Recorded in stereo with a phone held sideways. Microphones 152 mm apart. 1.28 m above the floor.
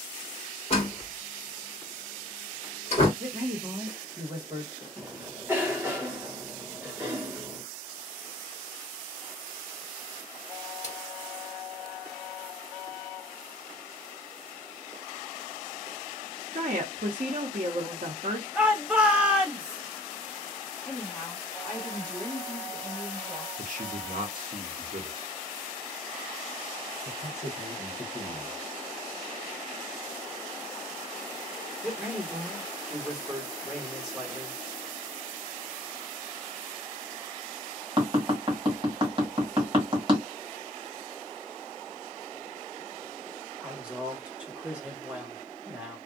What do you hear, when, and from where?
0.7 s a door slam: 40° left (ahead or behind), 1.2 m
3.2 s a man speaking: 20° right (ahead or behind), 1.2 m
5.0 s a cough: 15° right (ahead or behind), 1.2 m
10.8 s a splash: 25° left (ahead or behind), 1.7 m
16.5 s a woman speaking: 55° right (ahead or behind), 0.7 m
18.6 s a shout: 5° right (ahead or behind), 0.8 m
20.9 s a woman speaking: 10° left (ahead or behind), 1.3 m
23.6 s a man speaking: 60° right (ahead or behind), 0.7 m
27.1 s a man speaking: 50° left (ahead or behind), 1.0 m
31.8 s a man speaking: 5° right (ahead or behind), 1.3 m
38.0 s tapping: 30° right (ahead or behind), 1.1 m
43.6 s a woman speaking: 10° right (ahead or behind), 1.4 m